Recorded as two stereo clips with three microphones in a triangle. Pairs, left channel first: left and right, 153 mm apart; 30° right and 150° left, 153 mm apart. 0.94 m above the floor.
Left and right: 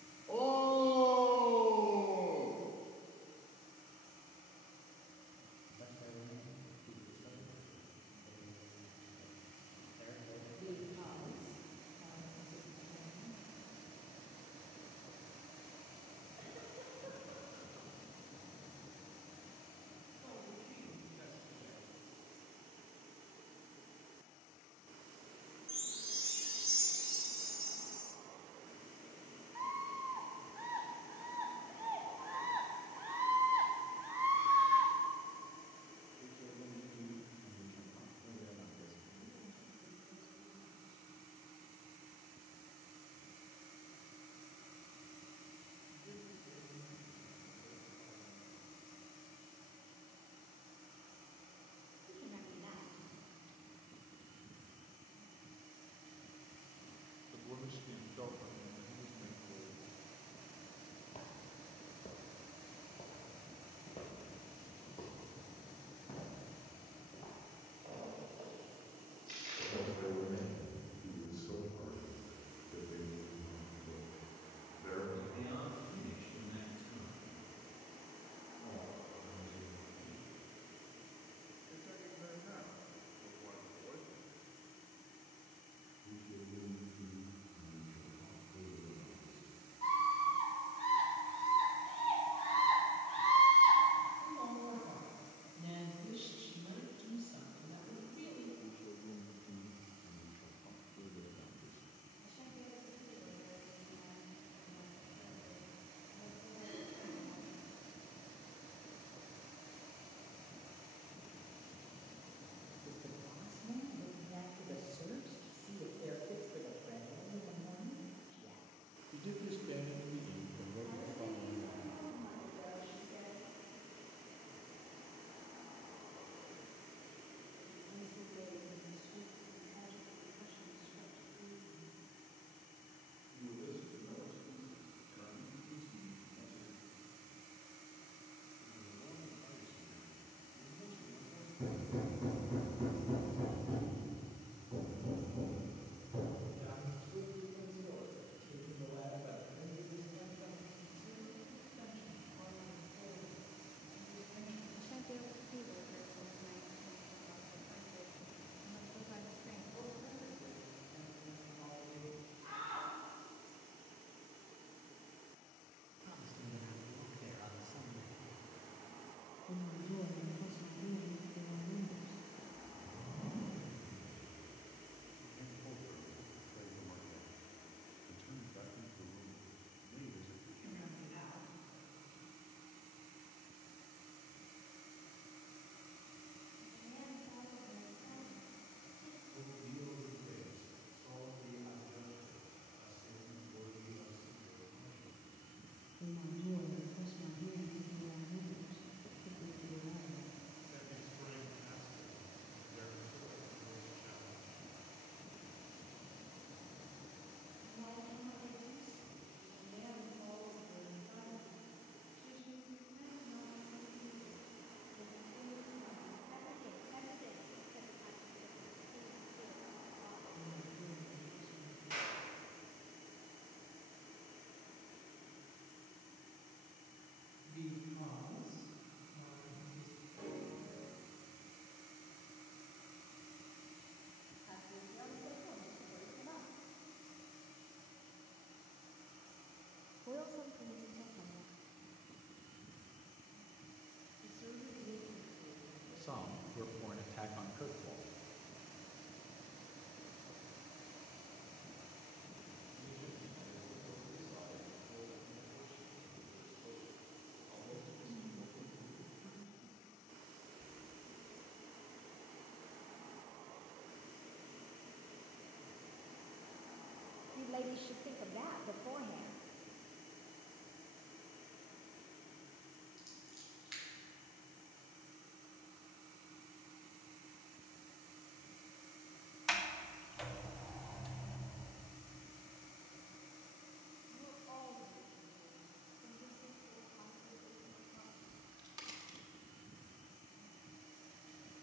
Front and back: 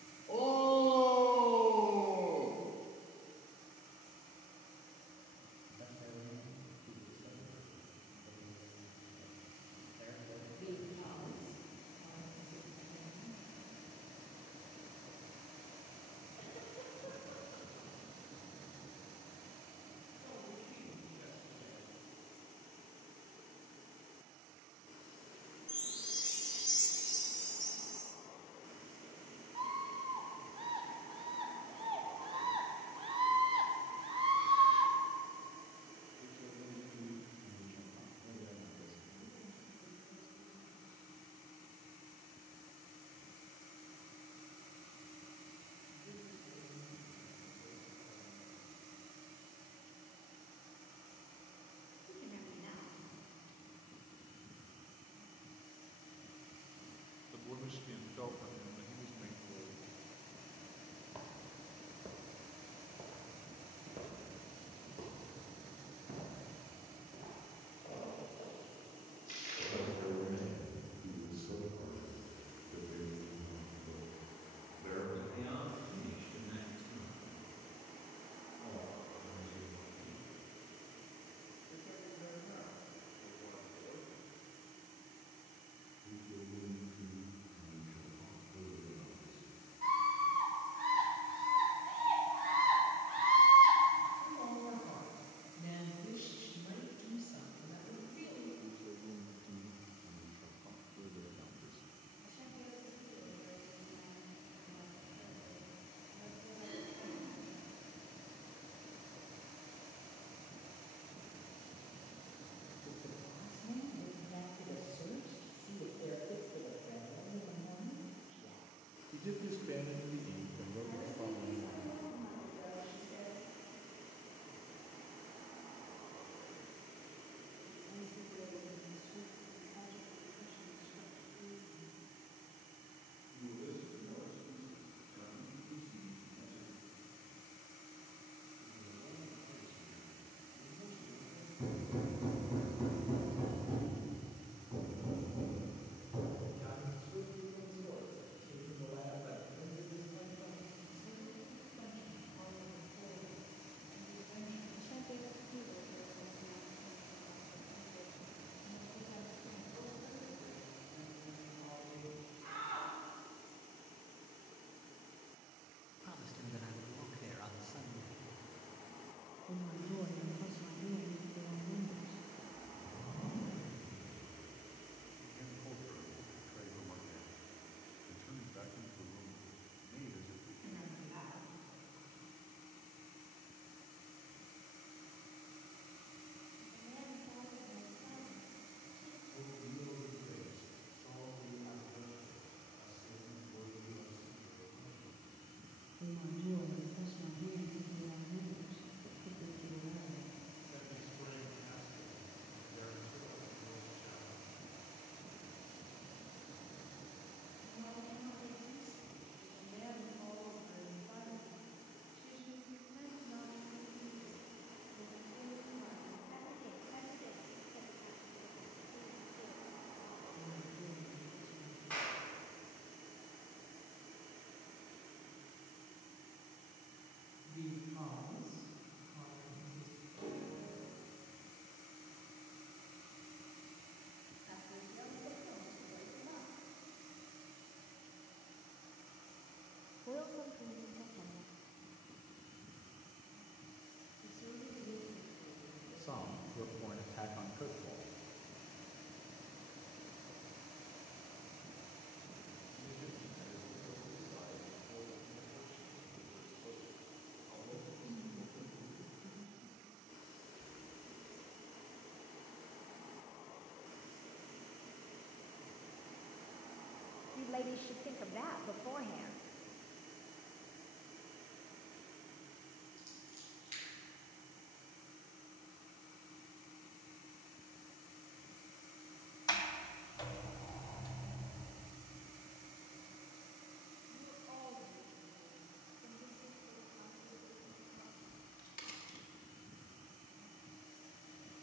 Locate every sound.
0.3 s a shout: 10° left, 1.3 m; by 2.6 s 95° left, 1.0 m
5.7 s a man speaking: 125° left, 1.6 m
10.5 s a woman speaking: 20° right, 1.5 m
16.4 s a giggle: 75° right, 3 m
20.1 s a man speaking: 175° right, 3.5 m
25.7 s a chime: 45° right, 0.9 m
29.6 s a scream: 160° right, 0.7 m
36.2 s a man speaking: 155° left, 1.4 m
39.1 s a woman speaking: 40° right, 2 m
45.9 s a man speaking: 160° left, 2.5 m
52.1 s a woman speaking: 35° right, 1.8 m
57.3 s a man speaking: 125° right, 0.9 m
61.1 s footsteps: 75° left, 1.7 m; by 67.4 s 150° left, 5.5 m
67.8 s a splash: 65° right, 3 m
69.6 s a man speaking: 155° left, 2 m
75.1 s a man speaking: 75° left, 2.5 m
81.7 s a man speaking: 15° right, 1.1 m
86.0 s a man speaking: 75° left, 2.5 m
89.8 s a scream: 135° left, 4 m
94.2 s a woman speaking: 50° right, 3 m
98.6 s a man speaking: 105° left, 0.6 m
102.2 s a woman speaking: 140° left, 4 m
106.6 s throat clearing: 160° right, 4 m
112.8 s a man speaking: 25° right, 1.2 m
119.1 s a man speaking: 140° right, 1.1 m
120.8 s a woman speaking: 125° right, 3.5 m
127.5 s a woman speaking: 135° right, 2 m
133.3 s a man speaking: 145° left, 3 m
138.6 s a man speaking: 150° left, 1.3 m
141.6 s hammering: 140° right, 3 m
146.5 s a man speaking: 130° right, 3.5 m
150.1 s a woman speaking: 100° right, 1.8 m
154.8 s a woman speaking: 5° left, 1.0 m
159.7 s a woman speaking: 165° left, 2.5 m
162.4 s a shout: 135° right, 4 m
166.0 s a man speaking: 115° right, 1.0 m
169.5 s a woman speaking: 45° left, 0.7 m
172.5 s a whoosh: 15° right, 1.0 m
175.2 s a man speaking: 45° left, 1.1 m
180.5 s a woman speaking: 85° left, 3 m
186.6 s a woman speaking: 105° left, 3 m
189.3 s a man speaking: 80° right, 2.5 m
196.0 s a woman speaking: 125° left, 0.9 m
200.7 s a man speaking: 75° right, 1.2 m
207.6 s a woman speaking: 145° right, 3.5 m
209.4 s a woman speaking: 125° right, 2.5 m
216.3 s a woman speaking: 55° right, 0.8 m
220.3 s a woman speaking: 105° right, 1.7 m
221.9 s a clap: 110° right, 2.5 m
227.5 s a woman speaking: 85° left, 3 m
230.1 s a piano: 155° right, 2.5 m
234.5 s a woman speaking: 155° left, 1.6 m
240.1 s a woman speaking: 80° right, 0.6 m
244.2 s a woman speaking: 55° right, 1.5 m
246.0 s a man speaking: 5° left, 0.7 m
252.8 s a man speaking: 135° right, 1.8 m
257.7 s a man speaking: 115° right, 4 m
260.6 s whispering: 85° right, 1.3 m
267.4 s a woman speaking: 105° right, 0.7 m
273.0 s scissors: straight behind, 3 m
279.5 s a sliding door: 5° left, 0.8 m
284.1 s a woman speaking: 145° left, 1.3 m
288.3 s a crack: 25° right, 1.3 m